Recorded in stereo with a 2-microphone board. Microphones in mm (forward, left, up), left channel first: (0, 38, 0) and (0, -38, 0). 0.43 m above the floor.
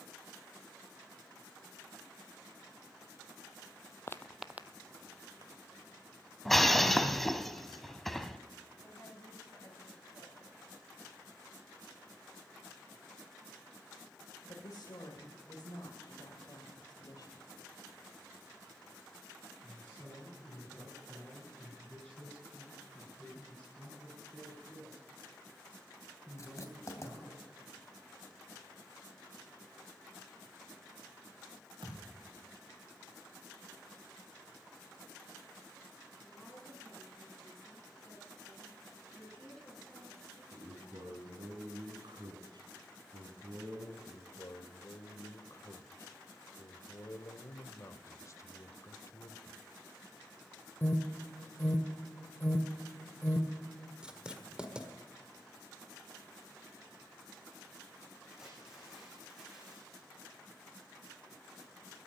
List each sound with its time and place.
4.1 s footsteps: 35° left (ahead or behind), 0.6 m; by 5.5 s 55° right (ahead or behind), 1.5 m
6.5 s breaking glass: 5° left (ahead or behind), 0.9 m
8.8 s a woman speaking: 40° left (ahead or behind), 2.5 m
14.4 s a woman speaking: 50° left (ahead or behind), 2 m
19.6 s a man speaking: 10° right (ahead or behind), 5.5 m
26.4 s writing: 40° left (ahead or behind), 2.5 m
31.8 s a thud: 75° right (ahead or behind), 6 m
36.2 s a woman speaking: 5° left (ahead or behind), 5.5 m
40.5 s a man speaking: 70° right (ahead or behind), 4 m
44.0 s a man speaking: 40° left (ahead or behind), 1.2 m
50.8 s an alarm: 25° left (ahead or behind), 0.9 m
54.0 s writing: 15° right (ahead or behind), 1.6 m
58.3 s crumpling: 5° right (ahead or behind), 7.5 m